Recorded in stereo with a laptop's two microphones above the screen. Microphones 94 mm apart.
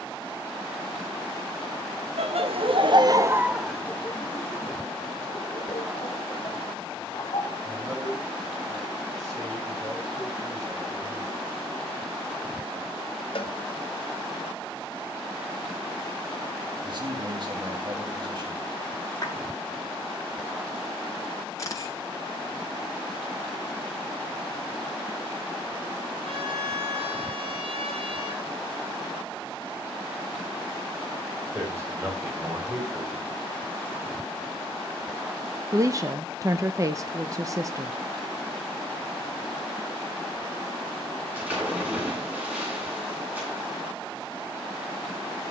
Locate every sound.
2.2 s laughter: 80° right, 1.4 m; by 7.5 s 55° left (ahead or behind), 4.5 m
7.6 s a man speaking: 35° right (ahead or behind), 8.5 m
13.3 s a cowbell: 65° left (ahead or behind), 0.8 m
16.8 s a man speaking: 50° right (ahead or behind), 2.5 m
19.2 s a clap: 35° left (ahead or behind), 5 m
21.6 s a camera shutter: 30° left (ahead or behind), 4.5 m
26.2 s a trumpet: 60° right (ahead or behind), 8.5 m
31.5 s a man speaking: 25° right (ahead or behind), 7.5 m
35.7 s a woman speaking: 30° right (ahead or behind), 0.6 m
41.4 s a splash: 20° right (ahead or behind), 8 m